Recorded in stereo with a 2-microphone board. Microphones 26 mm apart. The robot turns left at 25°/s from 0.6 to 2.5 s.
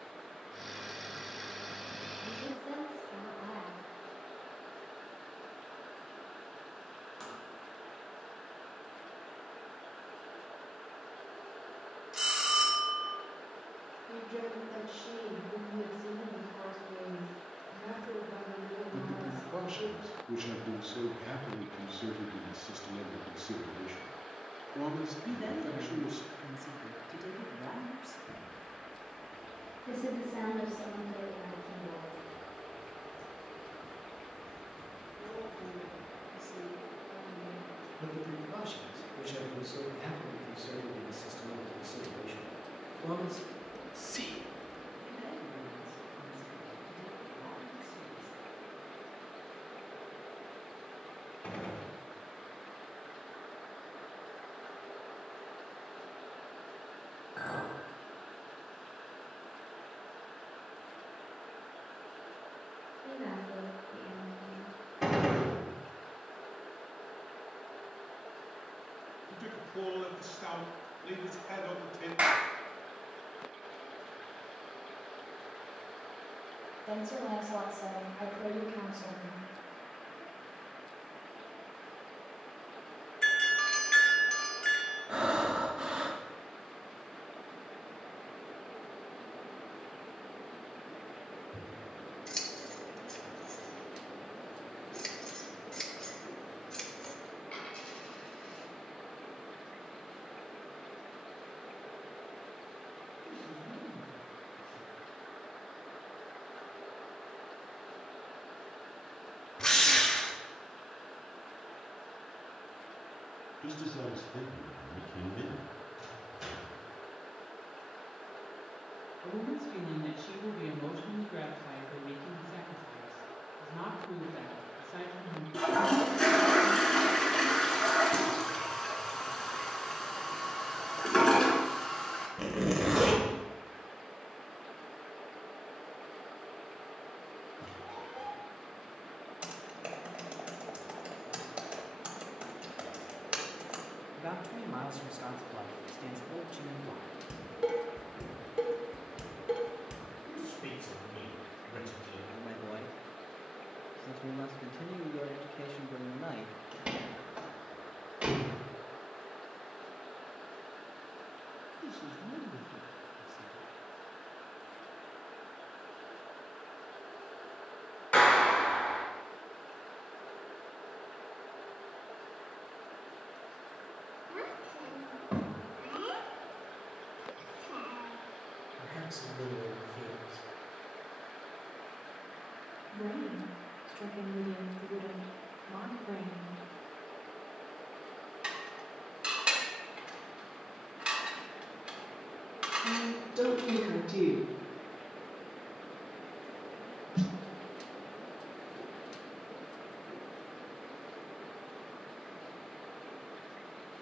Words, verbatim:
But the precautions, which have been so happily concerted in systematic consideration, promise an Then you effectual. consider to take exams. Is it the sound of someone tapping on a keyboard? But the precautions, which have been so happily concerted in systematic consideration, promise. See. Then you consider to take exams. Soon after, the end came. He took a pull at the stump, laid his head on the tip. Then Sir Lancelot said, I pray you counsel me. This is wonderful, he said. Just as I was thinking, he came in. A woman's feeling that she will be emotionally gratified by making the sacrifice does not prove that, aside from her. About twenty miles from Scott's Bluff stands Old Chimney Rock. Who speaks of me, Reticule? Well, my boy, since we must continue your education during the night. This is wonderful, he said. Perhaps a little in the fields. Brain, struck in Lydia, the widow, Mark Brain. I don't think I do.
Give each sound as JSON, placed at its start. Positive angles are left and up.
{"t": 2.2, "sound": "a woman speaking", "side_deg": 10, "distance_m": 2.5}
{"t": 7.2, "sound": "tapping", "side_deg": 10, "distance_m": 2.5}
{"t": 12.1, "sound": "a bell", "side_deg": -25, "distance_m": 1.7}
{"t": 14.1, "sound": "a woman speaking", "side_deg": -25, "distance_m": 1.8}
{"t": 18.9, "sound": "a man speaking", "side_deg": -25, "distance_m": 1.0}
{"t": 25.2, "sound": "a woman speaking", "side_deg": 5, "distance_m": 1.3}
{"t": 28.3, "sound": "typing on a keyboard", "side_deg": 30, "distance_m": 3.5}
{"t": 35.1, "sound": "a woman speaking", "side_deg": 15, "distance_m": 1.9}
{"t": 38.0, "sound": "a man speaking", "side_deg": -5, "distance_m": 2.5}
{"t": 43.6, "sound": "whispering", "side_deg": 5, "distance_m": 0.7}
{"t": 45.0, "sound": "a woman speaking", "side_deg": -25, "distance_m": 4.0}
{"t": 51.4, "sound": "a gunshot", "side_deg": 65, "distance_m": 1.3}
{"t": 57.4, "sound": "a clink", "side_deg": 20, "distance_m": 2.0}
{"t": 63.0, "sound": "a woman speaking", "side_deg": 15, "distance_m": 2.0}
{"t": 65.0, "sound": "a gunshot", "side_deg": -10, "distance_m": 1.7}
{"t": 69.3, "sound": "a man speaking", "side_deg": 10, "distance_m": 1.3}
{"t": 72.2, "sound": "a clap", "side_deg": -75, "distance_m": 2.5}
{"t": 76.9, "sound": "a woman speaking", "side_deg": -25, "distance_m": 3.5}
{"t": 83.2, "sound": "a doorbell", "side_deg": 30, "distance_m": 1.0}
{"t": 85.1, "sound": "breathing", "side_deg": -40, "distance_m": 0.9}
{"t": 91.5, "sound": "scissors", "side_deg": 25, "distance_m": 1.0}
{"t": 97.5, "sound": "a dropped coin", "side_deg": 50, "distance_m": 4.0}
{"t": 103.2, "sound": "a man speaking", "side_deg": 40, "distance_m": 3.0}
{"t": 109.6, "sound": "a drill", "side_deg": 25, "distance_m": 0.9}
{"t": 113.6, "sound": "a man speaking", "side_deg": 50, "distance_m": 1.3}
{"t": 116.0, "sound": "a microwave", "side_deg": -15, "distance_m": 2.5}
{"t": 119.2, "sound": "a woman speaking", "side_deg": 15, "distance_m": 2.5}
{"t": 125.5, "sound": "a toilet flushing", "side_deg": 20, "distance_m": 1.4}
{"t": 132.4, "sound": "a zipper", "side_deg": -10, "distance_m": 1.6}
{"t": 137.6, "sound": "a squeak", "side_deg": -25, "distance_m": 2.5}
{"t": 139.4, "sound": "typing on a keyboard", "side_deg": -55, "distance_m": 1.0}
{"t": 144.2, "sound": "a man speaking", "side_deg": -50, "distance_m": 0.9}
{"t": 147.3, "sound": "dishes clattering", "side_deg": -40, "distance_m": 1.1}
{"t": 150.2, "sound": "a man speaking", "side_deg": 50, "distance_m": 2.5}
{"t": 152.3, "sound": "a man speaking", "side_deg": 30, "distance_m": 0.7}
{"t": 156.7, "sound": "a door slam", "side_deg": -55, "distance_m": 1.3}
{"t": 161.8, "sound": "a man speaking", "side_deg": -15, "distance_m": 0.9}
{"t": 168.1, "sound": "a clap", "side_deg": 70, "distance_m": 2.5}
{"t": 174.3, "sound": "a child speaking", "side_deg": -70, "distance_m": 1.1}
{"t": 178.8, "sound": "a man speaking", "side_deg": -10, "distance_m": 2.5}
{"t": 182.9, "sound": "a woman speaking", "side_deg": -55, "distance_m": 1.5}
{"t": 188.4, "sound": "dishes clattering", "side_deg": -45, "distance_m": 1.1}
{"t": 192.8, "sound": "a woman speaking", "side_deg": -45, "distance_m": 1.4}
{"t": 197.2, "sound": "a snare drum", "side_deg": -30, "distance_m": 0.5}